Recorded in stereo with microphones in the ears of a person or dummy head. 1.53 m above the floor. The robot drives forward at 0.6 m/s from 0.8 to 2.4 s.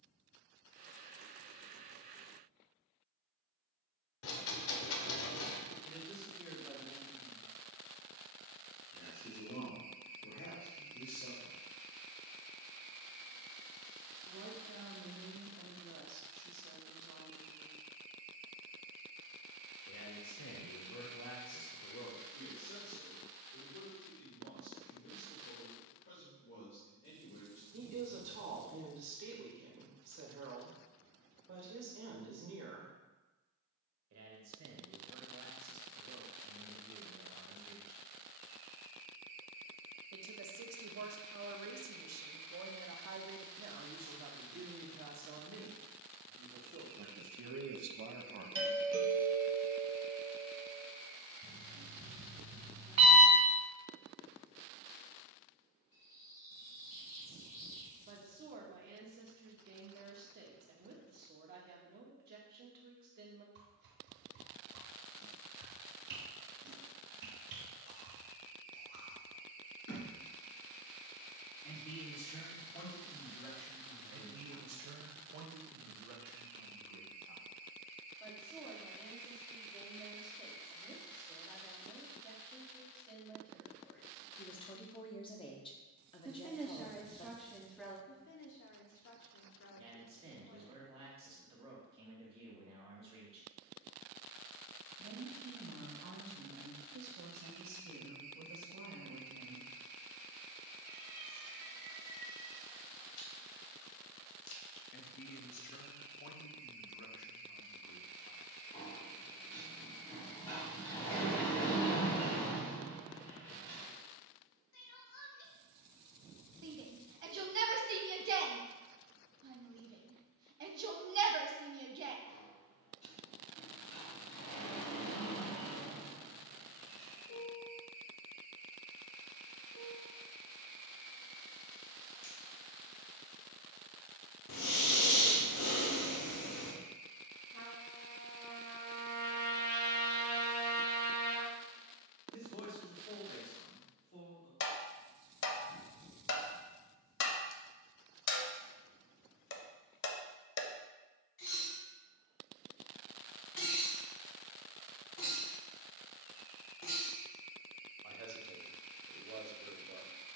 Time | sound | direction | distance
4.2 | a rattle | 80° left | 0.6 m
5.8 | a man speaking | 5° right (ahead or behind) | 1.0 m
8.9 | a man speaking | 55° left (ahead or behind) | 2 m
14.2 | a woman speaking | 80° right | 1.2 m
19.9 | a man speaking | 60° left (ahead or behind) | 0.6 m
22.3 | a man speaking | 70° left (ahead or behind) | 1.9 m
27.7 | a woman speaking | 70° right (ahead or behind) | 1.2 m
34.1 | a man speaking | 75° right (ahead or behind) | 1.3 m
40.1 | a woman speaking | 80° right | 0.8 m
43.6 | a man speaking | 50° right (ahead or behind) | 0.8 m
47.0 | a man speaking | 60° right (ahead or behind) | 0.7 m
48.5 | a doorbell | 25° right (ahead or behind) | 0.7 m
51.4 | an alarm clock | 40° right (ahead or behind) | 2 m
55.9 | a bird | 60° left (ahead or behind) | 2 m
58.1 | a woman speaking | 50° right (ahead or behind) | 0.9 m
63.5 | a whoosh | 55° right (ahead or behind) | 1.5 m
69.9 | a thud | 65° left (ahead or behind) | 2 m
71.6 | a man speaking | 40° left (ahead or behind) | 1.5 m
74.1 | a man speaking | 75° right (ahead or behind) | 0.6 m
78.2 | a woman speaking | 5° left (ahead or behind) | 1.2 m
84.4 | a woman speaking | 20° left (ahead or behind) | 0.6 m
86.2 | a woman speaking | centre (ahead or behind) | 0.5 m
88.1 | a woman speaking | 60° left (ahead or behind) | 0.7 m
89.8 | a man speaking | 30° right (ahead or behind) | 1.1 m
95.0 | a woman speaking | 70° right (ahead or behind) | 1.0 m
100.8 | a cat meowing | 25° right (ahead or behind) | 1.9 m
103.2 | chewing | 75° left (ahead or behind) | 1.0 m
104.9 | a man speaking | 55° left (ahead or behind) | 0.6 m
108.7 | a sliding door | 35° left (ahead or behind) | 1.8 m
114.7 | crying | 85° left | 0.8 m
116.6 | a shout | 45° right (ahead or behind) | 0.5 m
122.3 | a sliding door | 35° left (ahead or behind) | 1.1 m
127.3 | a piano | 75° left (ahead or behind) | 1.0 m
129.7 | a piano | 45° left (ahead or behind) | 0.8 m
132.2 | a finger snap | 75° left (ahead or behind) | 1.9 m
134.5 | breathing | 65° left (ahead or behind) | 0.7 m
137.5 | a trumpet | 70° left (ahead or behind) | 2 m
142.3 | a man speaking | 45° left (ahead or behind) | 1.4 m
144.6 | tapping | 60° left (ahead or behind) | 0.6 m
151.4 | dishes clattering | 50° left (ahead or behind) | 1.1 m
158.0 | a man speaking | 75° right (ahead or behind) | 0.9 m